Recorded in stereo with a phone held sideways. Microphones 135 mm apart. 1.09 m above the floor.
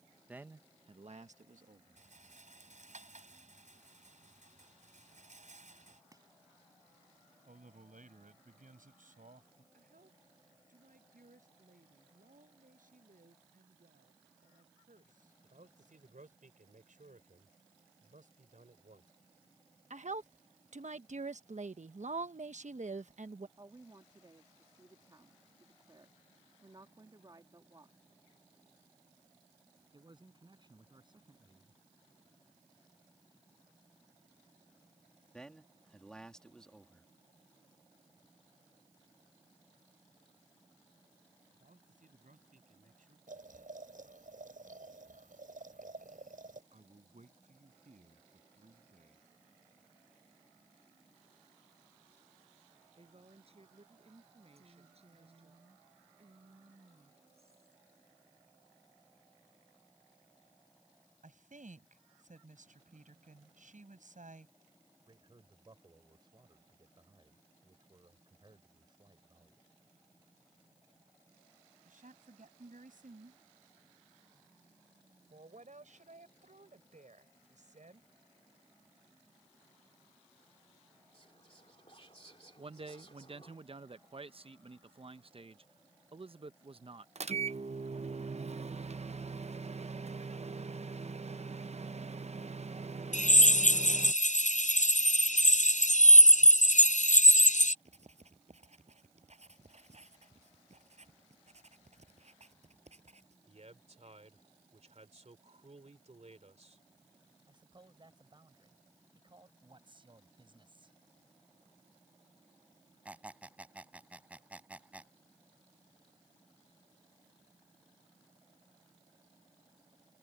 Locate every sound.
0.3 s a man speaking: 10° right (ahead or behind); by 2.0 s 75° right (ahead or behind)
2.0 s a rattle: 65° right (ahead or behind)
6.1 s chopping: 25° right (ahead or behind)
7.5 s a man speaking: 85° right
9.7 s a woman speaking: 90° right
15.4 s a man speaking: 80° right
19.9 s a woman speaking: 65° right (ahead or behind)
23.6 s a woman speaking: 30° right (ahead or behind)
29.9 s a man speaking: 35° right (ahead or behind)
35.3 s a man speaking: 5° left (ahead or behind)
41.5 s a man speaking: 80° right
43.3 s boiling: 85° right
46.7 s a man speaking: 65° right (ahead or behind)
53.0 s a woman speaking: 50° right (ahead or behind)
54.5 s a woman speaking: 50° right (ahead or behind)
61.2 s a woman speaking: 70° right (ahead or behind)
65.1 s a man speaking: 35° right (ahead or behind)
71.8 s a woman speaking: 80° right
75.3 s a woman speaking: 70° right (ahead or behind)
81.1 s whispering: 45° left (ahead or behind)
82.6 s a man speaking: 45° right (ahead or behind)
87.2 s a microwave: 55° right (ahead or behind)
93.1 s a drill: 65° left (ahead or behind)
97.8 s writing: 55° right (ahead or behind)
103.5 s a man speaking: 55° right (ahead or behind)
107.5 s a man speaking: 35° right (ahead or behind)
109.6 s a man speaking: 40° right (ahead or behind)
113.0 s a squeak: 10° right (ahead or behind)